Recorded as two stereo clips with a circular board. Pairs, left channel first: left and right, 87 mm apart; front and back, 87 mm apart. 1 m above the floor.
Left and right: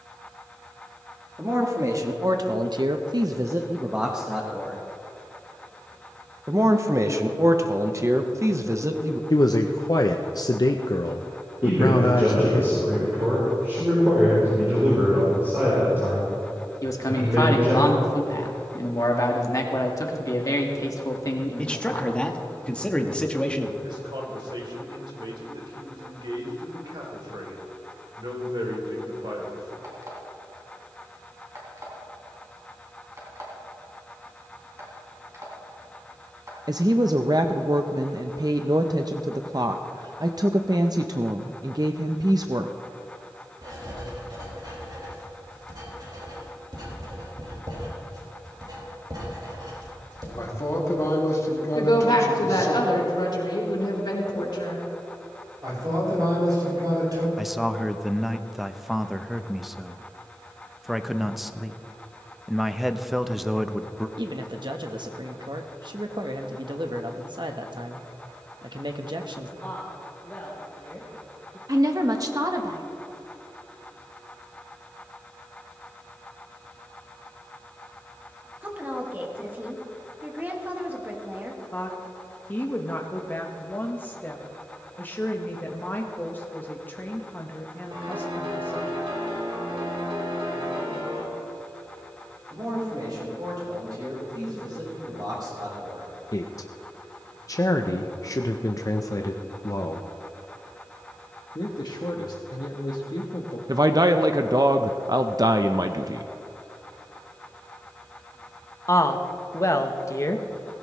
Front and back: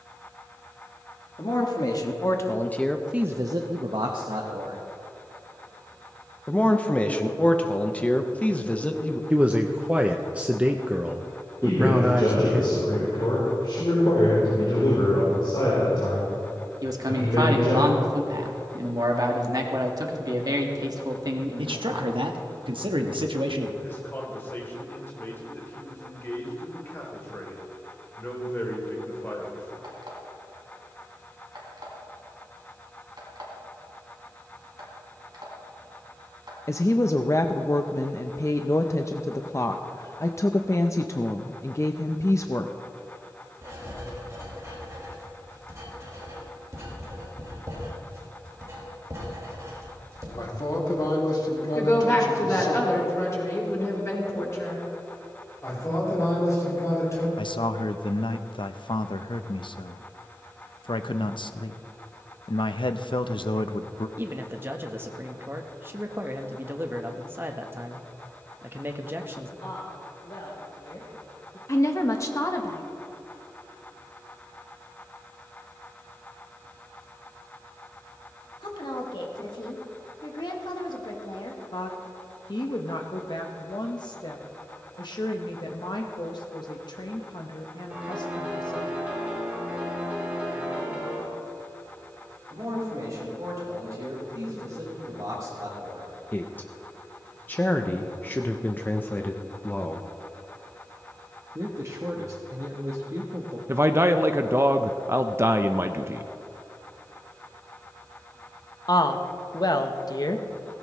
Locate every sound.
1.4 s a man speaking: 35° right, 1.8 m; by 4.8 s straight behind, 1.7 m
6.5 s a man speaking: 65° right, 0.9 m
9.3 s a man speaking: 110° left, 0.6 m
11.6 s a man speaking: 30° right, 4 m
16.8 s a man speaking: 140° left, 1.6 m
21.6 s a man speaking: 165° left, 1.3 m
23.8 s a man speaking: 65° right, 3 m
29.8 s an alarm clock: 145° right, 3.5 m
36.7 s a woman speaking: 55° right, 0.5 m
43.6 s writing: 125° right, 4.5 m
50.4 s a man speaking: 35° left, 2.5 m
51.8 s a woman speaking: 55° left, 4 m
55.6 s a man speaking: 50° right, 5.5 m
57.4 s a man speaking: 5° right, 0.6 m
64.2 s a man speaking: 115° right, 1.2 m
69.6 s a woman speaking: 20° left, 2.5 m
71.7 s a woman speaking: 50° right, 1.3 m
78.6 s a woman speaking: 25° right, 1.8 m
81.7 s a woman speaking: 25° left, 1.2 m
87.9 s a piano: 105° right, 3.5 m
92.5 s a man speaking: 130° right, 5 m
96.3 s a man speaking: 60° left, 0.6 m
101.5 s a man speaking: 125° left, 1.0 m
103.7 s a man speaking: 125° right, 0.6 m
108.9 s a woman speaking: 35° left, 0.9 m